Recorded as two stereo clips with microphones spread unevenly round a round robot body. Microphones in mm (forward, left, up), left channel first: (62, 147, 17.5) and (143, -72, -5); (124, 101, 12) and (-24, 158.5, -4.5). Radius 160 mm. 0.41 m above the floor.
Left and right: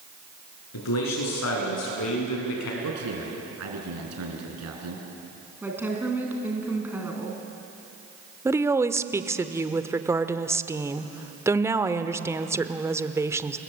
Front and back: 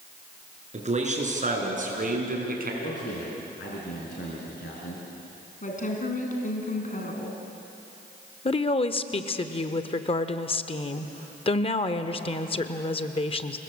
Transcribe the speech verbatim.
A glacial silence reigned in the camp. Okay, I began to turn to the captain. My temperament incompatible. But he always speaks of you with regard and esteem, though now I understand certain reservations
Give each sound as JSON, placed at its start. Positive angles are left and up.
{"t": 0.7, "sound": "a man speaking", "azimuth_deg": 115, "distance_m": 6.5}
{"t": 2.8, "sound": "a man speaking", "azimuth_deg": -75, "distance_m": 5.0}
{"t": 5.6, "sound": "a woman speaking", "azimuth_deg": 10, "distance_m": 4.0}
{"t": 8.4, "sound": "a woman speaking", "azimuth_deg": -10, "distance_m": 0.9}